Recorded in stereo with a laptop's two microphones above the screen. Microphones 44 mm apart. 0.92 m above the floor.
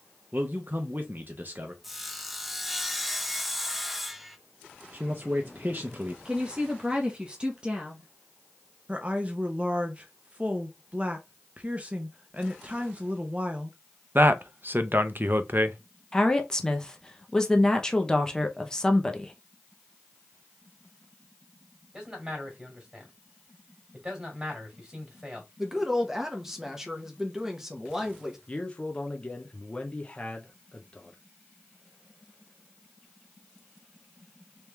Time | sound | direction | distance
0.3 | a man speaking | 45° right (ahead or behind) | 0.6 m
1.8 | sawing | 5° right (ahead or behind) | 0.6 m
4.9 | a man speaking | 40° right (ahead or behind) | 0.7 m
6.2 | a woman speaking | 25° right (ahead or behind) | 1.0 m
8.9 | a woman speaking | 30° right (ahead or behind) | 0.6 m
14.2 | a man speaking | 50° right (ahead or behind) | 0.5 m
16.1 | a woman speaking | 15° left (ahead or behind) | 0.8 m
21.9 | a man speaking | 20° right (ahead or behind) | 2 m
25.6 | a woman speaking | 10° right (ahead or behind) | 1.0 m
28.5 | a man speaking | 25° left (ahead or behind) | 0.8 m